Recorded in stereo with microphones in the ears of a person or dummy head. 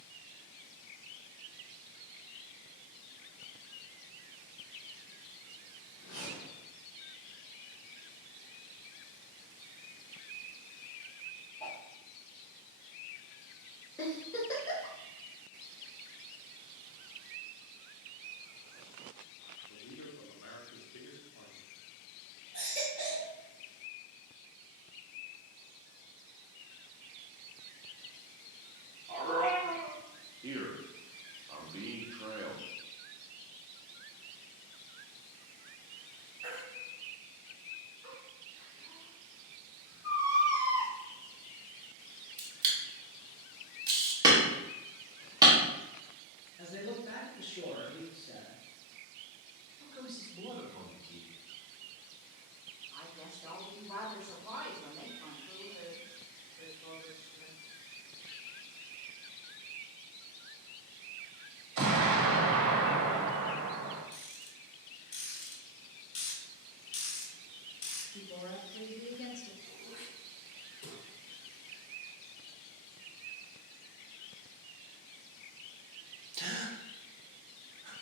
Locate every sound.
6.0 s a whoosh: 85° left, 1.0 m
11.6 s a whoosh: centre (ahead or behind), 0.7 m
14.0 s a giggle: 15° left (ahead or behind), 0.6 m
19.7 s a man speaking: 80° left, 0.7 m
22.5 s a baby crying: 5° right (ahead or behind), 1.3 m
29.1 s a dog barking: 50° right (ahead or behind), 1.4 m
30.4 s a man speaking: 15° right (ahead or behind), 0.5 m
36.4 s a baby crying: 20° right (ahead or behind), 0.9 m
42.4 s a camera shutter: 50° right (ahead or behind), 0.8 m
44.2 s hammering: 20° right (ahead or behind), 0.9 m
46.6 s a man speaking: 15° left (ahead or behind), 1.6 m
49.8 s a man speaking: 25° right (ahead or behind), 1.2 m
52.9 s a woman speaking: 10° right (ahead or behind), 1.0 m
55.5 s a woman speaking: 10° left (ahead or behind), 1.0 m
61.8 s an explosion: 65° right (ahead or behind), 0.9 m
64.1 s a rattle: 65° left (ahead or behind), 0.9 m
68.1 s a woman speaking: 50° left (ahead or behind), 0.6 m
69.6 s throat clearing: 50° left (ahead or behind), 0.9 m
76.3 s a gasp: 65° right (ahead or behind), 0.7 m